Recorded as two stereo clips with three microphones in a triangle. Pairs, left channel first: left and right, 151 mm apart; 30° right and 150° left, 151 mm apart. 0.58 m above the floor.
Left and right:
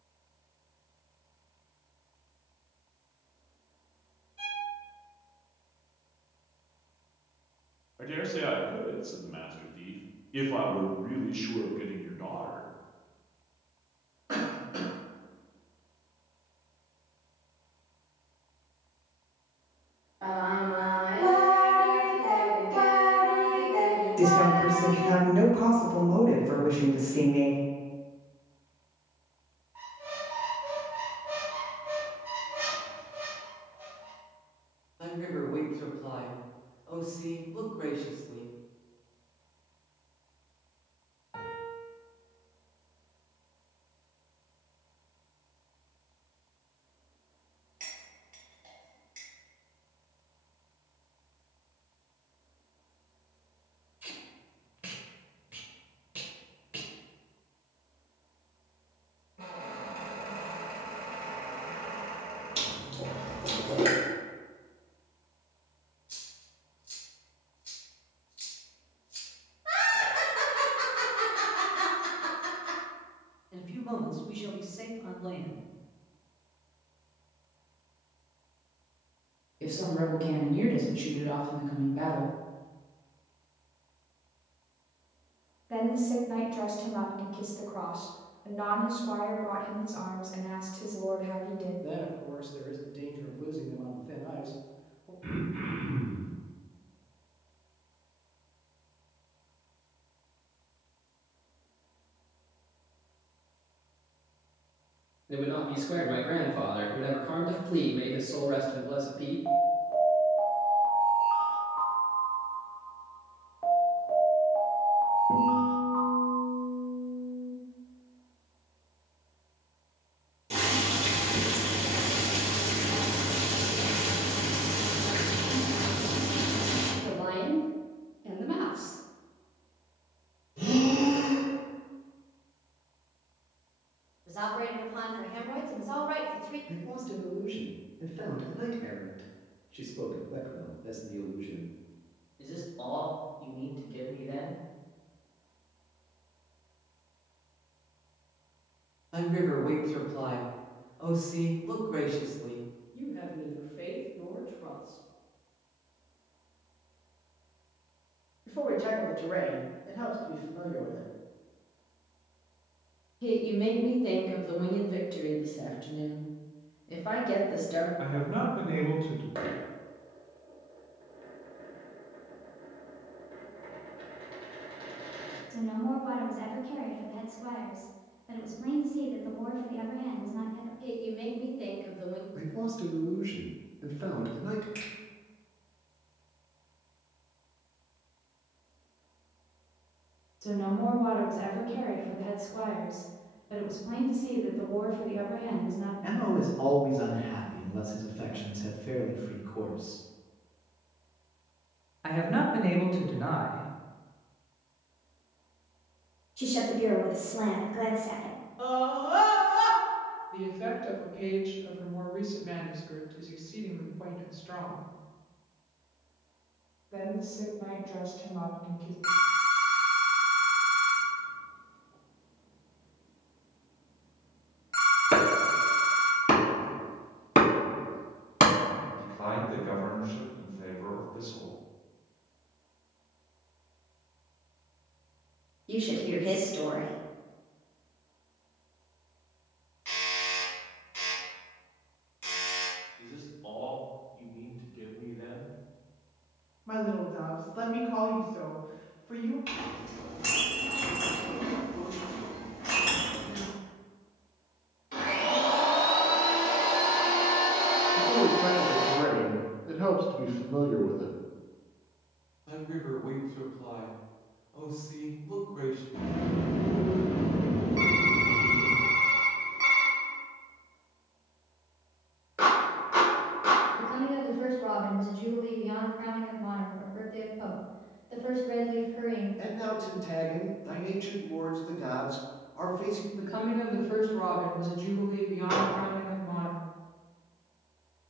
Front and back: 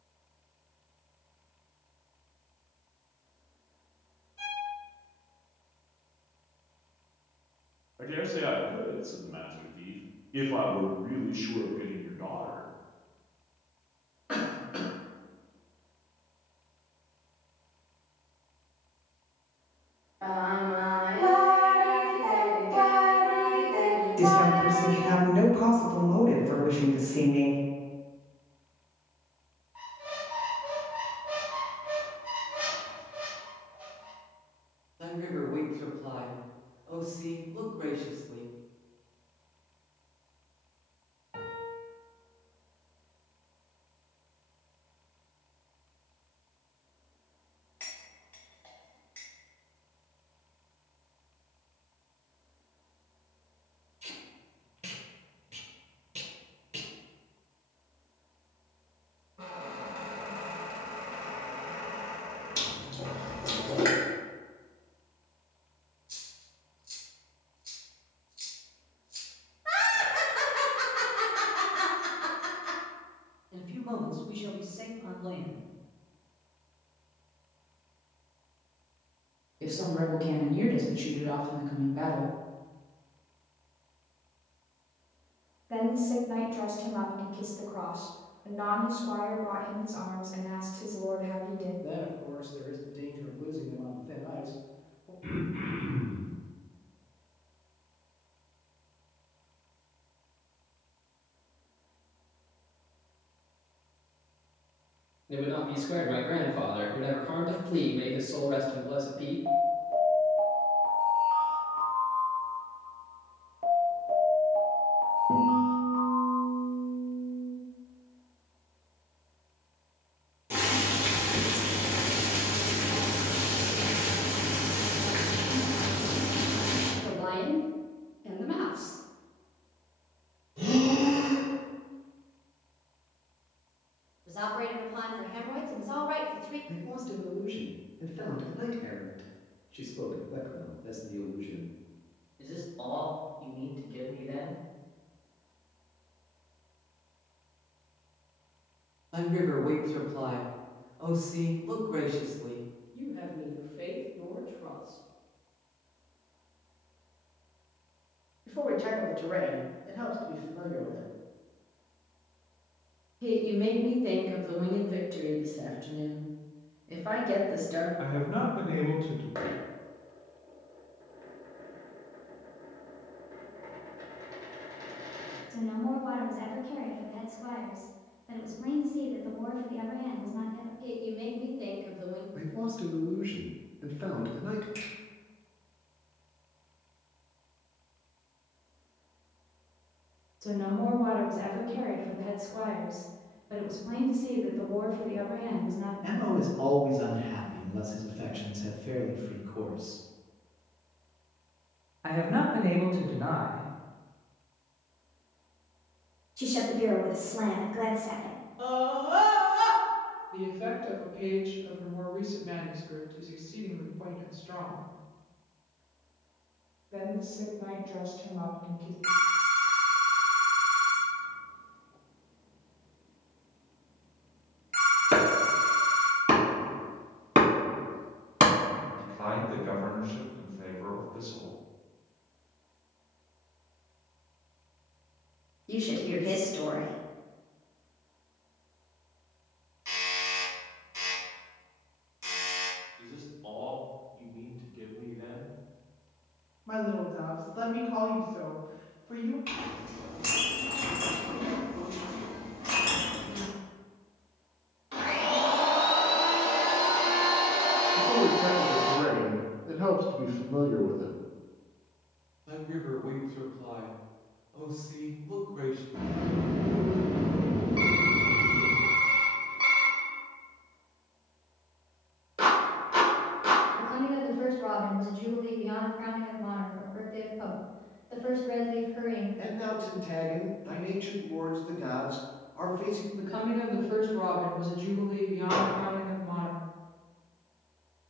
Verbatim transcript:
I dare say I would, said the Master Thief, if I were really sure of getting your daughter. This young person can have no possible motive for wishing to see me. Sun River winked reply. "O sea, look graciously." In a few moments, we shall be safe on land. If some rebel cannoneer doesn't shoot it off in the coming battle. Then the sick knight dressed him up and kissed the cross. Anon his squire brought him his arms and asked his lord how he did. Then, of course, there is the danger of losing them on the thin ice. It would not be squared my grandfather would ever harm a flea, may his soul rest in blessed peace. The lion and the mouse. Was operated upon for hemorrhoids and is all right for three. I lost an illusion and found a knight errant. She spoke of Thekla as the illusion. Is this all you mean to give me then? Sun River winked reply. "O sea, look graciously." You have neither faith nor trust. Before we tackle the terrain, it helps to be familiar with it. Kate, you make me think of the winged victory this afternoon. If I get the start... I have not been able to do... So no more water was ever carried for the head squires, but it was plain to see that the war for the upper hand was not hither. Kate, you make me think of the wing... I lost an illusion and found a knight... So no more water was ever carried for the head squires, but it was plain to see that the war for the upper hand was not... M O is always unhappy unless his affections have fairly free course. I have not been able to deny. She shut the bureau with a slam and glanced at him. Ah! The effect of a page of her more recent manuscript is exceedingly quaint and strong. Then the sick knight dressed him up and kissed... declined the governorship in favor of Bissell. You should hear his story. Is this all you mean to give me then? My little doves, let me call you so, for you... Before we tackle the terrain, it helps to be familiar with it. Sun River winked reply. "O sea, look gracious." The coming of the first robin was a jubilee beyond the crowning of monarch or birthday of pope. The first red leaf hurrying... And now, Tintaggon, thine ancient lords, the gods, are facing... The coming of the first robin was a jubilee beyond the crowning of monarch.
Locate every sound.
4.4 s a violin: 85° right, 1.3 m
8.0 s a man speaking: 170° left, 0.6 m
14.3 s a cough: 135° right, 1.3 m
20.2 s singing: 145° right, 1.6 m
24.2 s a woman speaking: 30° right, 0.8 m
29.8 s a squeak: 145° right, 0.5 m
35.0 s a man speaking: 170° left, 2.0 m
41.3 s a piano: 145° left, 0.5 m
47.8 s cutlery clinking: 110° right, 0.6 m
54.0 s tape being pulled: 165° right, 0.5 m
59.4 s a squeak: 95° left, 1.2 m
62.6 s chewing: 85° right, 0.8 m
66.1 s a dropped coin: 165° left, 0.8 m
69.7 s laughter: 120° right, 0.8 m
73.5 s a man speaking: 175° right, 0.9 m
79.6 s a woman speaking: 100° left, 1.8 m
85.7 s a woman speaking: 160° right, 0.9 m
91.8 s a man speaking: 10° left, 0.6 m
95.2 s throat clearing: 165° left, 2.0 m
105.3 s a man speaking: 35° right, 1.4 m
109.5 s an alarm: 160° left, 0.6 m
115.3 s a guitar: 160° right, 0.7 m
120.5 s boiling: 135° right, 1.1 m
127.0 s a woman speaking: 110° right, 0.8 m
130.6 s breathing: 100° left, 1.6 m
134.3 s a woman speaking: 160° right, 1.4 m
136.7 s a man speaking: 65° right, 1.0 m
142.4 s a man speaking: 40° left, 0.8 m
149.1 s a man speaking: 170° right, 1.3 m
152.9 s a woman speaking: 20° left, 1.2 m
158.5 s a man speaking: 45° left, 0.9 m
163.2 s a woman speaking: 100° left, 0.6 m
168.0 s a man speaking: 60° right, 0.8 m
169.3 s a dropped coin: 140° right, 0.6 m
175.5 s a woman speaking: 55° right, 1.1 m
180.8 s a woman speaking: 170° right, 0.8 m
182.3 s a man speaking: 140° right, 0.6 m
184.8 s a finger snap: 165° left, 1.3 m
190.4 s a woman speaking: 95° left, 1.5 m
196.0 s a man speaking: 165° left, 0.9 m
202.0 s a man speaking: straight behind, 0.6 m
206.4 s a woman speaking: 95° left, 1.2 m
208.6 s a scream: 170° right, 1.5 m
210.3 s a woman speaking: 175° right, 1.3 m
216.9 s a woman speaking: 175° left, 1.7 m
219.0 s a phone ringing: 145° left, 0.8 m
225.1 s chopping: 120° left, 1.1 m
229.0 s a man speaking: 55° left, 1.5 m
235.7 s a woman speaking: 80° right, 1.0 m
239.8 s a doorbell: 135° left, 1.3 m
243.0 s a man speaking: 115° left, 1.4 m
246.7 s a woman speaking: 15° left, 1.1 m
249.5 s a clink: 130° left, 1.6 m
254.9 s a blender: 105° left, 1.2 m
258.0 s a man speaking: 165° right, 0.6 m
262.5 s a man speaking: 140° left, 1.5 m
265.9 s a sliding door: 100° left, 0.6 m
267.8 s typing on a keyboard: 150° right, 0.5 m
272.4 s a clap: 165° right, 1.3 m
273.7 s a woman speaking: 100° right, 1.7 m
279.4 s a man speaking: 35° left, 0.8 m
283.1 s a woman speaking: 140° left, 0.8 m
285.5 s a door slam: straight behind, 1.9 m